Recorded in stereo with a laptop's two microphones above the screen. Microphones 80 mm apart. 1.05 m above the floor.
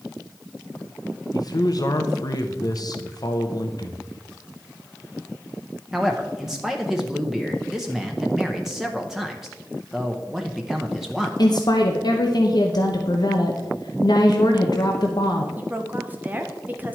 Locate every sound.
1.3 s a man speaking: 50° left (ahead or behind), 0.7 m
5.9 s a man speaking: 5° right (ahead or behind), 0.8 m
11.4 s a woman speaking: 60° left (ahead or behind), 0.7 m
15.6 s a woman speaking: 20° right (ahead or behind), 0.7 m